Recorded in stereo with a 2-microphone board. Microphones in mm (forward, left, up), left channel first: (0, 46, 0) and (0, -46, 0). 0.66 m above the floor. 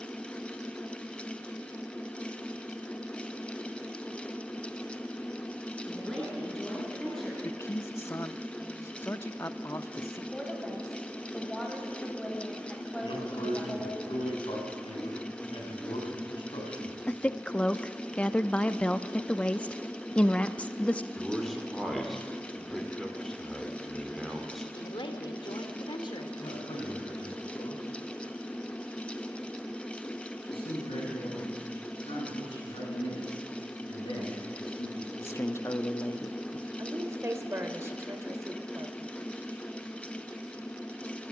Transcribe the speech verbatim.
It keeps the sun starting up off the sea. For defense, the waters of the glade had closed the level. A thick cloak, gathered by a belt at the waist, enwraps the store supplies picked up as tides and announced. Lately joined adventure. Strange odor lady. A green space bird as she turns her seat.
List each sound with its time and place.
5.9 s a woman speaking: 5° left (ahead or behind), 7.5 m
7.4 s a man speaking: 30° left (ahead or behind), 0.8 m
10.3 s a woman speaking: 5° left (ahead or behind), 4 m
13.0 s a man speaking: 75° left (ahead or behind), 4.5 m
17.1 s a woman speaking: 15° left (ahead or behind), 0.5 m
21.2 s a man speaking: 5° left (ahead or behind), 2 m
24.7 s a woman speaking: 60° left (ahead or behind), 2 m
26.4 s a man speaking: 70° left (ahead or behind), 5.5 m
30.4 s a man speaking: 80° left, 8 m
35.2 s a man speaking: 30° left (ahead or behind), 0.9 m
36.8 s a woman speaking: 30° right (ahead or behind), 2 m